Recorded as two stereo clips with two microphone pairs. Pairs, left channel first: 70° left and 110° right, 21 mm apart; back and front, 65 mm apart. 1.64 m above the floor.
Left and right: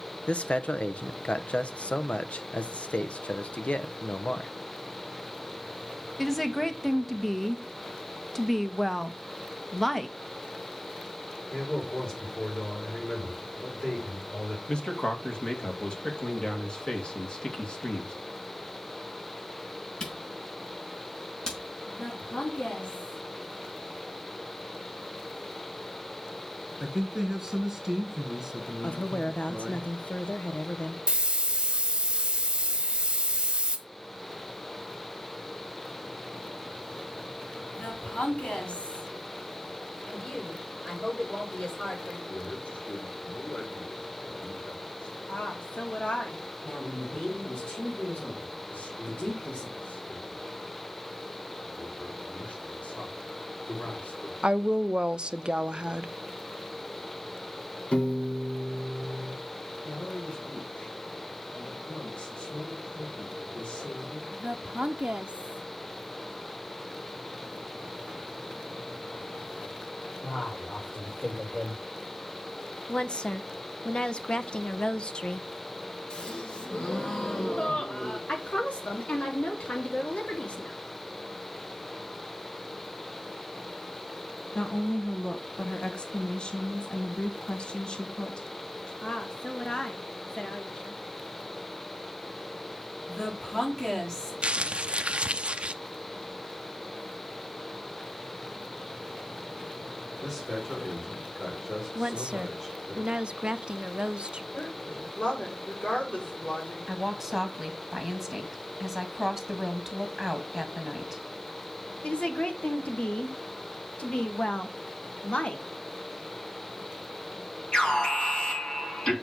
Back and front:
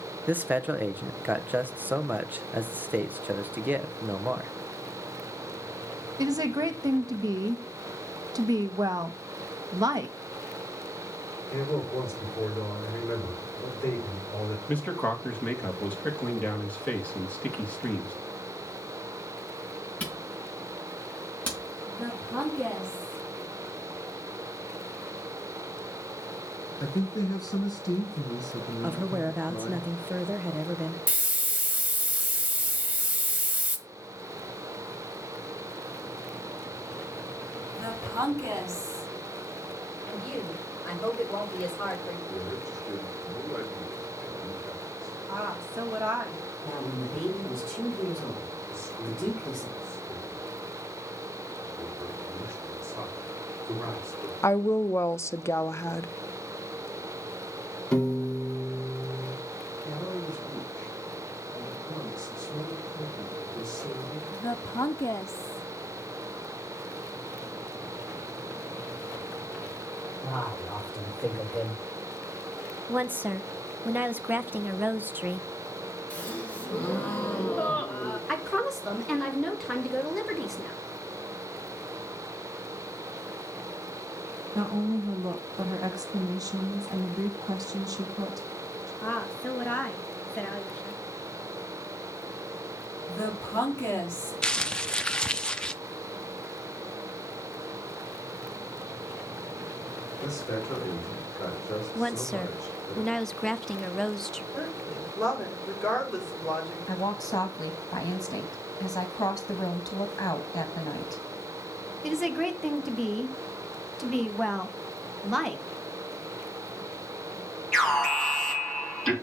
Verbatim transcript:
This federal agent got just so much as the states chose to give, no more. It is a great thing to be, to be, well, liked. And look once before dawn, and remember, what they do all the... Mister Crocker's makeup was trickling down his face in sticky streams. The fungus. I think they have some esteem for this. Of her whereabouts, nothing further had ever been. The fungus. And you, I hope it won't be as hard for you. Ah, so would I. Now, when the baby was two years old, the Duke listened. I will well, said Galahad. The fungus. I often think of him. Once, sir, when I was grafting a rose tree. Uh, I promised them, and I've no time to go to Liberty's now. Not only her look, but her exclamations and the brief questions she put. Ah, so would I, said Alyosha. The fungus. This federal agent got just Once, so sir, much when I was grafting a rose tree. Love it, regardless of logic. I walked softly, by instinct, as I crossed the room to look out at the night. It is a great thing to be, to be, well, liked.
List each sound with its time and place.
0.3 s a man speaking: 60° left, 0.9 m
6.2 s a woman speaking: 15° right, 1.2 m
11.5 s a man speaking: 130° left, 5 m
14.7 s a man speaking: 115° left, 2 m
20.0 s a camera shutter: 115° left, 5 m
21.9 s a woman speaking: 75° left, 3 m
26.8 s a man speaking: 170° left, 2 m
28.8 s a woman speaking: 60° left, 1.0 m
31.1 s a hiss: 70° right, 1.2 m
37.7 s a woman speaking: 35° left, 4.5 m
40.1 s a woman speaking: 110° left, 5.5 m
42.3 s a man speaking: 100° left, 5.5 m
45.3 s a woman speaking: 50° left, 3.5 m
46.6 s a man speaking: 95° left, 5 m
48.7 s a man speaking: 45° left, 4.5 m
54.4 s a woman speaking: 145° right, 0.6 m
57.9 s a piano: 105° left, 2.5 m
59.8 s a man speaking: 105° left, 5.5 m
64.3 s a woman speaking: 155° right, 0.6 m
70.2 s a man speaking: 110° left, 5.5 m
72.9 s a woman speaking: 50° left, 0.8 m
76.1 s a gasp: 115° left, 1.7 m
78.3 s a woman speaking: 95° left, 3 m
84.5 s a woman speaking: 20° left, 1.5 m
89.0 s a woman speaking: 110° left, 2.5 m
93.0 s a woman speaking: 130° left, 4 m
94.4 s crumpling: 110° right, 0.5 m
100.2 s a man speaking: 140° left, 4 m
102.0 s a woman speaking: 100° right, 0.6 m
104.5 s a woman speaking: 95° left, 5.5 m
106.9 s a woman speaking: 160° left, 2.5 m
112.0 s a woman speaking: 90° left, 1.8 m
117.7 s an alarm: 100° left, 6 m